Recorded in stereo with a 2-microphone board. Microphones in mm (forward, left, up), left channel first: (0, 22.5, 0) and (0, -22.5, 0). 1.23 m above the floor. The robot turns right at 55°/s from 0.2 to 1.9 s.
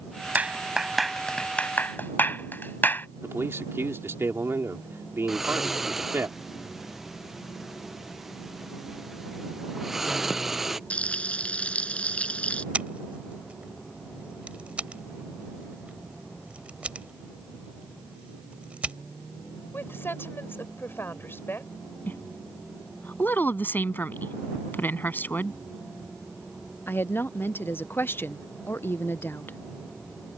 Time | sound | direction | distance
0.3 | a clap | 40° right (ahead or behind) | ?
3.2 | a man speaking | 75° right (ahead or behind) | ?
5.3 | snoring | 5° right (ahead or behind) | ?
10.9 | frying | 30° left (ahead or behind) | ?
12.7 | scissors | 30° right (ahead or behind) | ?
19.7 | a woman speaking | 60° left (ahead or behind) | ?
22.1 | a woman speaking | 50° left (ahead or behind) | ?
26.9 | a woman speaking | 55° left (ahead or behind) | ?